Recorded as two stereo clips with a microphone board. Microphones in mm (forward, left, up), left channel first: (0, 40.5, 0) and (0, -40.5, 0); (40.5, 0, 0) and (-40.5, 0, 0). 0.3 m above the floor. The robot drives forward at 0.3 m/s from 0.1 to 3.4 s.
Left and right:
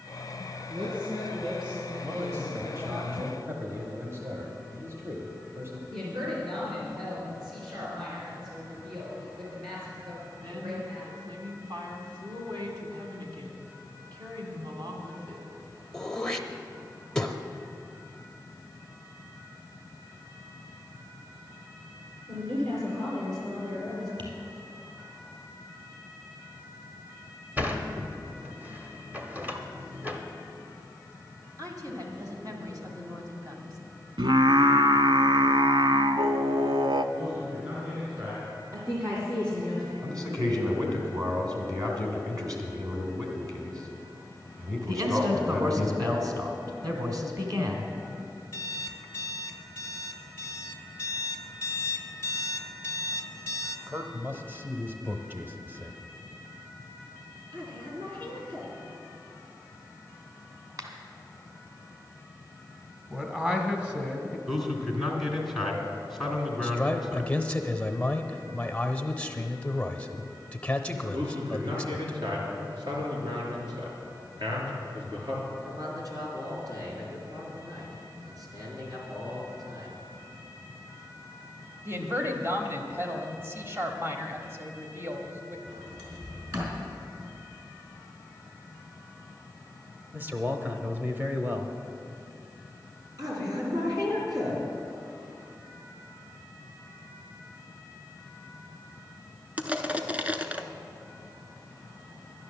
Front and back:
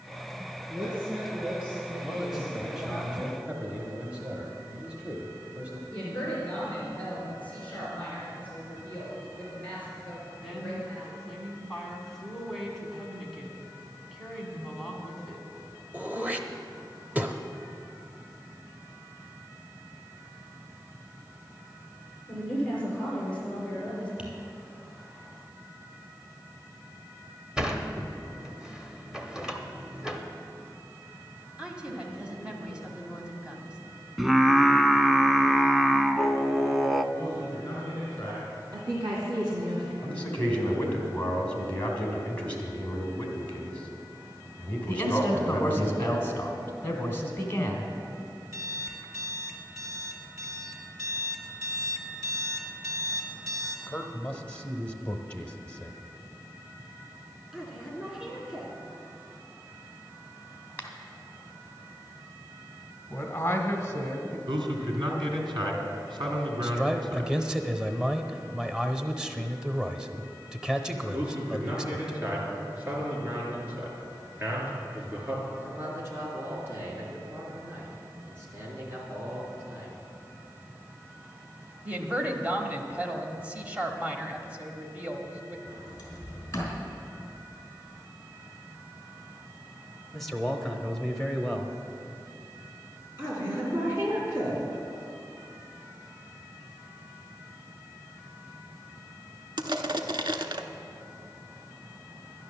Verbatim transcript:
Notice that chalk and pepper leaf are mixed water. It is true. First, The inverted mountain in metal with C-sharp mirons will reveal with the massive code and break Then the massive. wind fire flew away to heaven again, carrying him along with it. But the Newcastle colony is no longer relevant. I too had pleasant memories of the northern guns. I think I see it, Newt. On this occasion, a winter quarrels with the object of interest in him in the Whitney case. The instant the horse's bells stopped, their voices began. Kirk must see this book, Jason said. I have my handset. What I have said. Those who could not get inside sat on the ground. Strive against it as I might, my eyes would strain at the horizon to catch a glimpse of the expected. Sat on the ground inside. And as the hut. I'm on the job all day, every part of the night, and standing up all the time. The inverted dominant pedal in the C-sharp minor episode revealed with Mister Walcott knows me very well. I've had my hair cut.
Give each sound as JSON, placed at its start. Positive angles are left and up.
{"t": 0.7, "sound": "a woman speaking", "azimuth_deg": -105, "distance_m": 4.5}
{"t": 2.0, "sound": "a man speaking", "azimuth_deg": -90, "distance_m": 1.3}
{"t": 5.9, "sound": "a woman speaking", "azimuth_deg": -70, "distance_m": 4.0}
{"t": 10.4, "sound": "a woman speaking", "azimuth_deg": -85, "distance_m": 2.5}
{"t": 15.9, "sound": "throat clearing", "azimuth_deg": 160, "distance_m": 0.9}
{"t": 22.3, "sound": "a woman speaking", "azimuth_deg": -75, "distance_m": 6.0}
{"t": 24.2, "sound": "tapping", "azimuth_deg": -105, "distance_m": 2.5}
{"t": 27.6, "sound": "a sliding door", "azimuth_deg": -115, "distance_m": 1.0}
{"t": 31.6, "sound": "a woman speaking", "azimuth_deg": -105, "distance_m": 2.0}
{"t": 34.2, "sound": "singing", "azimuth_deg": -90, "distance_m": 0.5}
{"t": 37.1, "sound": "a man speaking", "azimuth_deg": -60, "distance_m": 3.5}
{"t": 38.7, "sound": "a woman speaking", "azimuth_deg": -140, "distance_m": 2.5}
{"t": 40.0, "sound": "a man speaking", "azimuth_deg": -70, "distance_m": 2.5}
{"t": 44.9, "sound": "a man speaking", "azimuth_deg": -60, "distance_m": 2.0}
{"t": 48.5, "sound": "an alarm clock", "azimuth_deg": 145, "distance_m": 1.5}
{"t": 53.9, "sound": "a man speaking", "azimuth_deg": -60, "distance_m": 1.1}
{"t": 57.5, "sound": "a woman speaking", "azimuth_deg": -95, "distance_m": 3.0}
{"t": 60.8, "sound": "a finger snap", "azimuth_deg": -60, "distance_m": 1.7}
{"t": 63.1, "sound": "a man speaking", "azimuth_deg": -35, "distance_m": 1.5}
{"t": 64.5, "sound": "a man speaking", "azimuth_deg": 180, "distance_m": 2.5}
{"t": 66.6, "sound": "a man speaking", "azimuth_deg": 120, "distance_m": 0.8}
{"t": 71.1, "sound": "a man speaking", "azimuth_deg": -110, "distance_m": 3.5}
{"t": 75.6, "sound": "a man speaking", "azimuth_deg": -125, "distance_m": 4.0}
{"t": 81.8, "sound": "a woman speaking", "azimuth_deg": -120, "distance_m": 1.3}
{"t": 85.7, "sound": "a sliding door", "azimuth_deg": -50, "distance_m": 3.5}
{"t": 90.1, "sound": "a man speaking", "azimuth_deg": -80, "distance_m": 1.0}
{"t": 93.2, "sound": "a woman speaking", "azimuth_deg": -120, "distance_m": 4.5}
{"t": 99.6, "sound": "crushing", "azimuth_deg": -160, "distance_m": 0.7}